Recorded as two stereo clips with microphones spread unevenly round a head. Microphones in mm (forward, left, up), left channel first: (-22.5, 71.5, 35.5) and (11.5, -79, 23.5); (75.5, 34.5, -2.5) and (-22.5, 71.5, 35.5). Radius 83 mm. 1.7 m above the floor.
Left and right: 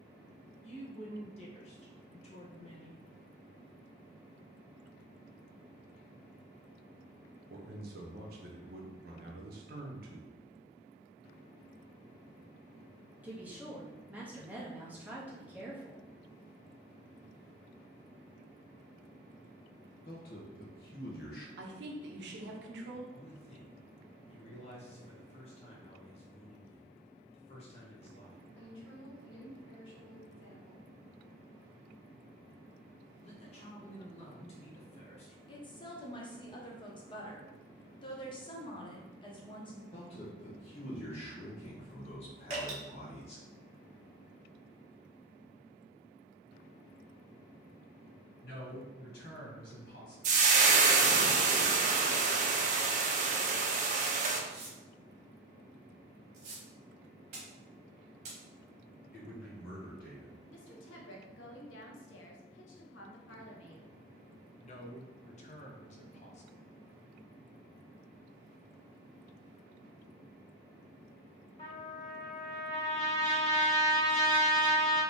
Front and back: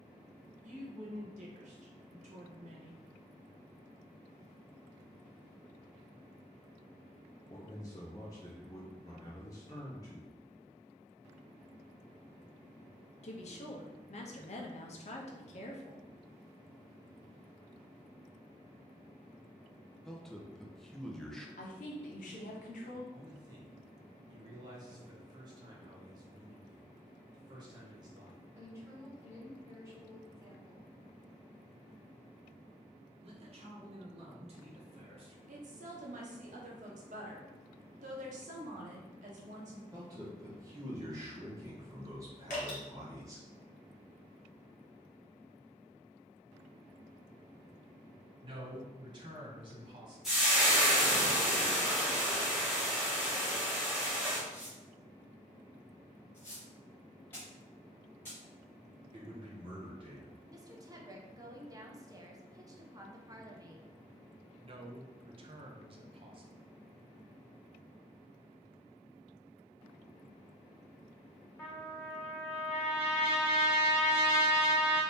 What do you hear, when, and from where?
0.6 s a woman speaking: 155° left, 1.0 m
7.5 s a man speaking: 100° right, 0.7 m
13.2 s a woman speaking: 5° left, 0.7 m
20.1 s a man speaking: 75° left, 0.7 m
21.6 s a woman speaking: 55° right, 0.6 m
23.1 s a man speaking: 145° left, 0.8 m
28.6 s a woman speaking: 105° left, 1.3 m
33.2 s a man speaking: 150° left, 1.0 m
35.5 s a woman speaking: 165° left, 0.8 m
39.9 s a man speaking: 140° left, 0.9 m
42.5 s dripping: 40° right, 1.6 m
48.4 s a man speaking: 125° left, 1.8 m
50.2 s frying: 120° right, 0.5 m
54.5 s tearing paper: 110° right, 1.1 m
59.1 s a man speaking: 135° left, 1.6 m
60.5 s a woman speaking: 105° left, 0.7 m
64.6 s a man speaking: 145° left, 0.6 m
71.6 s a trumpet: 60° left, 1.4 m